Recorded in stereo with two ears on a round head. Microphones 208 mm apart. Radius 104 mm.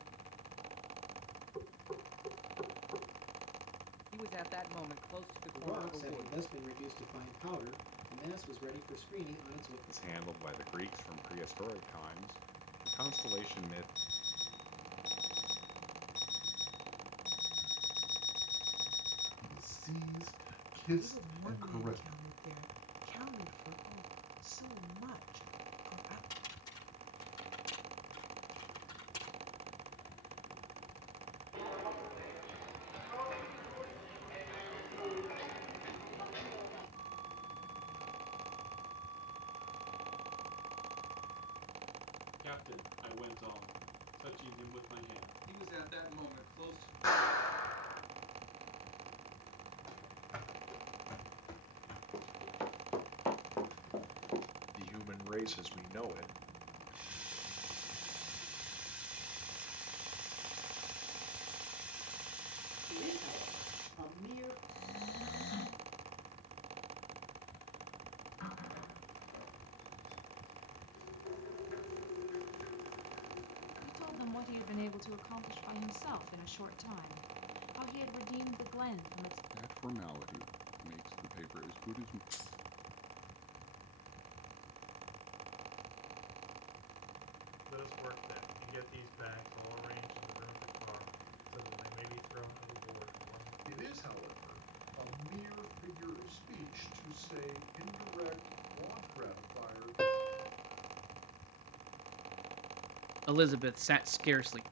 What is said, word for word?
He was at that moment close to the, the corner rocks of the having thus been reduced to fine powder, the mass was ready for screening on its way. Was handled by the Greeks from prehistoric times. The constellation myth seized, kissed, and caressed. Counted there, counted for oh so much. I, Captain, I went on, touching him with my hand. He was at that moment close to... The human race as we know it is, however, a mere... what he had been able to accomplish by himself in a short time, how he had redeemed the Glen from its... That formality makes the paper as good as... Let us work then, and get these bags all arranged in the rear of the car, so that they may be thrown overboard in one... It is, however, a mere figure of speech to say indirect want gratifier... Elizabeth sat scarcely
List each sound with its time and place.
1.6 s knocking: 5° right (ahead or behind), 1.8 m
4.1 s a man speaking: 10° left (ahead or behind), 0.7 m
5.5 s a man speaking: 15° left (ahead or behind), 8 m
9.9 s a man speaking: 10° left (ahead or behind), 0.8 m
12.8 s an alarm clock: 30° left (ahead or behind), 4.5 m
19.4 s a man speaking: 10° left (ahead or behind), 6 m
21.0 s a woman speaking: 75° right (ahead or behind), 1.6 m
26.3 s typing on a keyboard: 15° left (ahead or behind), 9 m
31.5 s footsteps: 20° right (ahead or behind), 2.5 m; by 36.8 s 10° left (ahead or behind), 5.5 m
36.9 s a flute: 25° right (ahead or behind), 1.6 m
42.4 s a man speaking: 25° right (ahead or behind), 6 m
45.5 s a man speaking: 40° right (ahead or behind), 6.5 m
47.0 s a clap: 15° left (ahead or behind), 7 m
49.9 s running footsteps: 15° right (ahead or behind), 2.5 m; by 52.0 s 30° left (ahead or behind), 3 m
52.1 s running footsteps: centre (ahead or behind), 5 m; by 54.5 s 20° left (ahead or behind), 4.5 m
54.8 s a man speaking: centre (ahead or behind), 2 m
56.9 s a running tap: 5° right (ahead or behind), 1.8 m
62.9 s a man speaking: 30° right (ahead or behind), 5 m
64.7 s snoring: 45° left (ahead or behind), 1.5 m
68.4 s a running tap: 65° left (ahead or behind), 6.5 m
73.8 s a woman speaking: 75° left (ahead or behind), 1.8 m
79.5 s a man speaking: 5° left (ahead or behind), 0.6 m
82.3 s keys jangling: 60° left (ahead or behind), 4.5 m
87.7 s a man speaking: 25° left (ahead or behind), 9 m
93.6 s a man speaking: 45° right (ahead or behind), 3.5 m
100.0 s a piano: 5° left (ahead or behind), 1.1 m
103.3 s a man speaking: 45° right (ahead or behind), 0.5 m